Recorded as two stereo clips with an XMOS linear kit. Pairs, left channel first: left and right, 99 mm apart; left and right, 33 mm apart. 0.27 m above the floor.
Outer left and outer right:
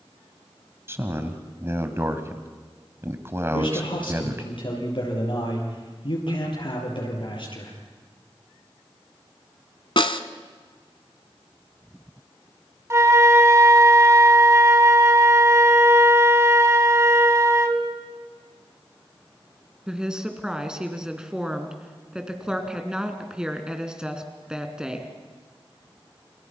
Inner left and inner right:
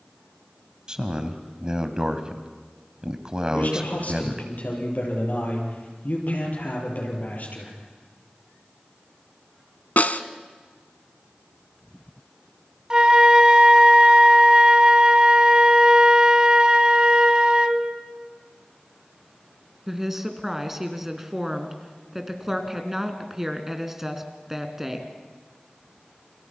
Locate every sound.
0.9 s a man speaking: 25° right (ahead or behind), 1.7 m
3.5 s a man speaking: 60° left (ahead or behind), 8 m
10.0 s a snare drum: 60° left (ahead or behind), 1.2 m
12.9 s a flute: 30° right (ahead or behind), 1.8 m
19.9 s a woman speaking: 10° right (ahead or behind), 3 m